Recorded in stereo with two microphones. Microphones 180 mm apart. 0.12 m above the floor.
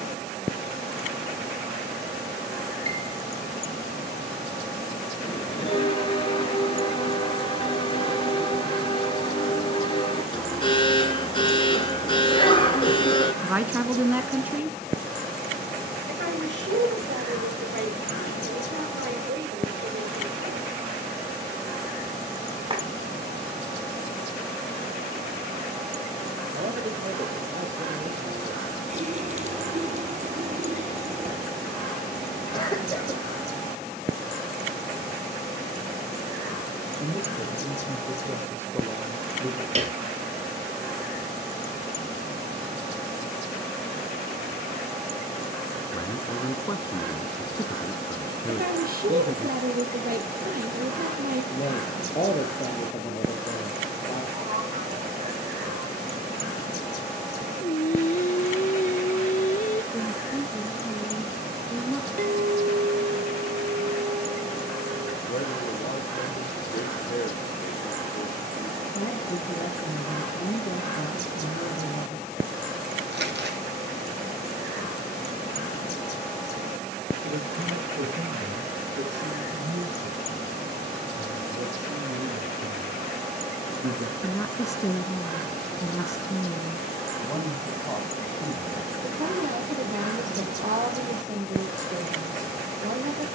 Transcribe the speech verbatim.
Have I traveled in that country? I'm sure that it was the right country. It's not vibrating. Friends will then question you specifically about the case. I'm sure the platter was the right kind. I would have my... Nay, all the platters have been overgrown. Why? Wait, thank you. Um, you're not... Where there were large members, great care is taken of the birth of babies. Bad G P S imaging and or shock, no other way. It had come up for him then that she knew something, and that what she knew was bad. You get... Cannot be still at all. I must move. One o'clock this evening. The coming out to the ground is from all the assembly excursions. One that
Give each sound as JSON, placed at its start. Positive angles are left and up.
{"t": 2.9, "sound": "a piano", "side_deg": -30, "distance_m": 1.5}
{"t": 5.2, "sound": "a bell", "side_deg": 30, "distance_m": 2.5}
{"t": 10.3, "sound": "an alarm", "side_deg": 30, "distance_m": 2.5}
{"t": 13.4, "sound": "a woman speaking", "side_deg": -10, "distance_m": 1.3}
{"t": 16.1, "sound": "a woman speaking", "side_deg": -80, "distance_m": 8.0}
{"t": 22.7, "sound": "a clap", "side_deg": -25, "distance_m": 7.5}
{"t": 26.5, "sound": "a man speaking", "side_deg": -45, "distance_m": 3.0}
{"t": 28.9, "sound": "a running tap", "side_deg": -40, "distance_m": 2.5}
{"t": 32.5, "sound": "a cough", "side_deg": 25, "distance_m": 5.5}
{"t": 37.0, "sound": "a man speaking", "side_deg": -15, "distance_m": 4.0}
{"t": 39.8, "sound": "a piano", "side_deg": -35, "distance_m": 2.5}
{"t": 45.9, "sound": "a man speaking", "side_deg": 25, "distance_m": 1.1}
{"t": 48.5, "sound": "a woman speaking", "side_deg": -55, "distance_m": 4.0}
{"t": 51.5, "sound": "a man speaking", "side_deg": 30, "distance_m": 2.5}
{"t": 54.3, "sound": "a man speaking", "side_deg": -35, "distance_m": 1.8}
{"t": 57.6, "sound": "singing", "side_deg": 45, "distance_m": 0.5}
{"t": 59.9, "sound": "a woman speaking", "side_deg": 5, "distance_m": 1.2}
{"t": 62.2, "sound": "a clink", "side_deg": -50, "distance_m": 1.0}
{"t": 65.3, "sound": "a man speaking", "side_deg": 55, "distance_m": 4.5}
{"t": 68.9, "sound": "a woman speaking", "side_deg": 45, "distance_m": 3.0}
{"t": 73.1, "sound": "crumpling", "side_deg": -75, "distance_m": 5.5}
{"t": 77.2, "sound": "a man speaking", "side_deg": -75, "distance_m": 6.5}
{"t": 84.2, "sound": "a woman speaking", "side_deg": 15, "distance_m": 1.1}
{"t": 87.2, "sound": "a man speaking", "side_deg": 10, "distance_m": 6.5}
{"t": 89.0, "sound": "a woman speaking", "side_deg": -45, "distance_m": 5.5}